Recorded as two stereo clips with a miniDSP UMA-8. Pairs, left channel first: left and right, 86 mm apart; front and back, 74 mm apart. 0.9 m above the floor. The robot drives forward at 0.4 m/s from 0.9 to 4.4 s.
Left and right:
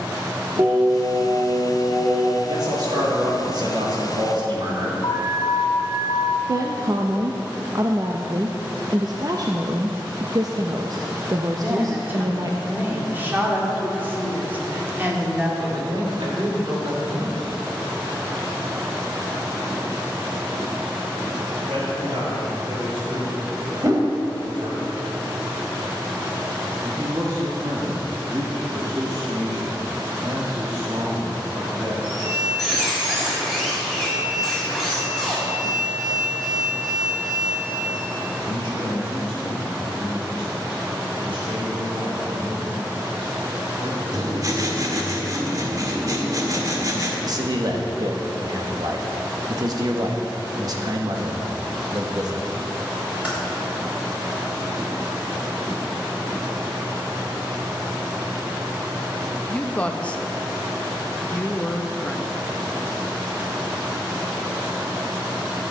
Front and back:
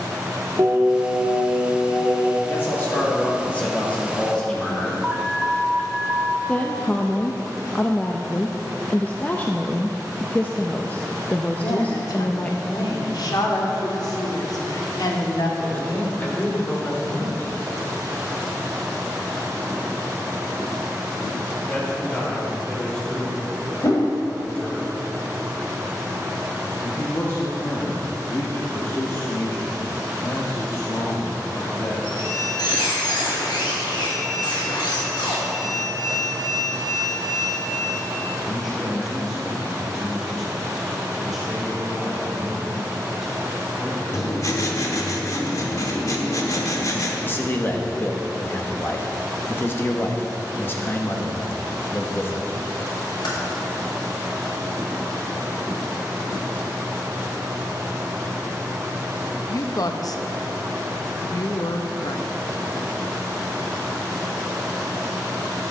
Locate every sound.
0.6 s singing: 115° right, 1.8 m; by 2.4 s 130° right, 2 m
2.5 s a man speaking: 60° right, 2.5 m; by 4.9 s 75° right, 2.5 m
5.0 s an alarm: 100° left, 1.6 m
6.5 s a woman speaking: 65° right, 0.6 m
11.5 s a woman speaking: 25° right, 2 m
15.6 s a man speaking: 65° right, 2.5 m
21.7 s a man speaking: 80° right, 3.5 m
23.8 s a whoosh: 40° right, 2.5 m
26.8 s a man speaking: 55° right, 1.5 m
32.0 s a squeak: 5° right, 3 m
38.5 s a man speaking: 95° right, 2 m
44.1 s writing: 45° right, 1.4 m
47.2 s a man speaking: 60° right, 1.2 m
53.2 s typing on a keyboard: 15° right, 3.5 m
59.5 s a woman speaking: 15° left, 0.8 m